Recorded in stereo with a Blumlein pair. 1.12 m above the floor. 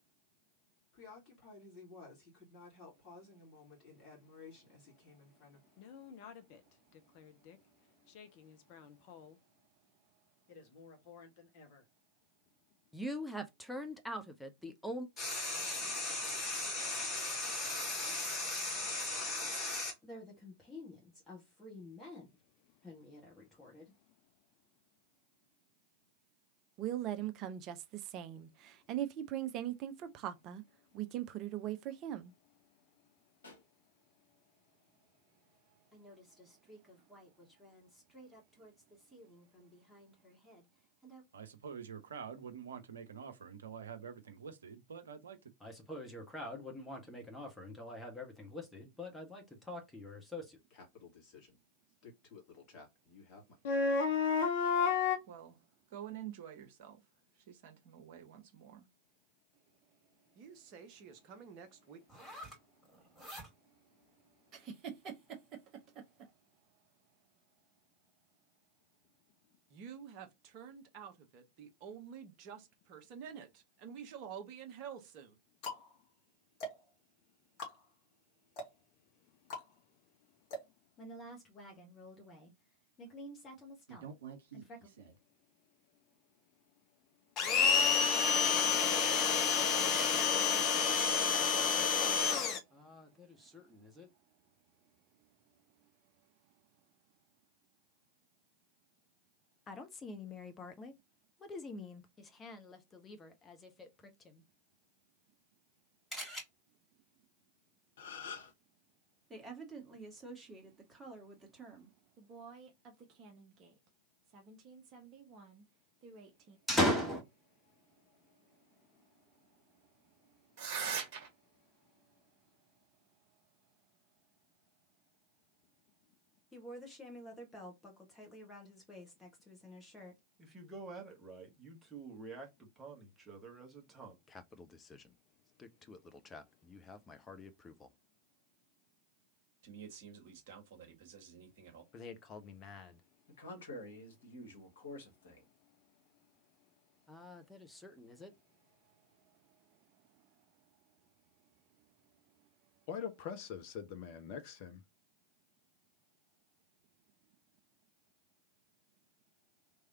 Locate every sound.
0.9 s a woman speaking: 30° left, 2 m
5.8 s a woman speaking: 45° left, 0.8 m
10.5 s a man speaking: 50° left, 1.6 m
12.9 s a woman speaking: 5° left, 0.6 m
15.2 s frying: 25° left, 1.9 m
20.0 s a woman speaking: 15° left, 1.6 m
26.8 s a woman speaking: 35° right, 0.6 m
33.4 s a pop: 70° left, 1.8 m
35.9 s a woman speaking: 5° left, 2 m
41.3 s a man speaking: 70° right, 0.7 m
45.6 s a man speaking: 10° left, 1.5 m
50.7 s a man speaking: 35° left, 2 m
53.6 s a flute: 55° left, 0.7 m
55.3 s a woman speaking: 50° right, 1.4 m
60.4 s a man speaking: 40° right, 1.1 m
62.1 s a zipper: straight ahead, 2.5 m
64.5 s a giggle: 30° right, 1.3 m
69.7 s a woman speaking: 40° right, 1.0 m
75.6 s ticking: 40° left, 1.4 m
81.0 s a woman speaking: 25° left, 1.3 m
83.9 s a man speaking: 65° right, 1.7 m
87.4 s a blender: 35° left, 0.7 m
92.7 s a man speaking: straight ahead, 1.5 m
99.7 s a woman speaking: 20° left, 0.8 m
102.2 s a woman speaking: 20° left, 1.0 m
106.1 s a camera shutter: 5° left, 3 m
108.0 s a gasp: 60° left, 0.6 m
109.3 s a woman speaking: 10° right, 1.8 m
112.2 s a woman speaking: 35° right, 1.1 m
116.7 s a door slam: 5° left, 1.4 m
120.6 s tearing paper: 45° right, 1.9 m
126.5 s a woman speaking: 15° left, 1.7 m
130.4 s a man speaking: 15° right, 1.5 m
134.3 s a man speaking: 20° left, 0.7 m
139.6 s a man speaking: 50° right, 1.5 m
141.9 s a man speaking: 30° left, 0.9 m
143.3 s a man speaking: 60° left, 1.8 m
147.1 s a man speaking: 5° left, 0.8 m
152.9 s a man speaking: 45° left, 0.8 m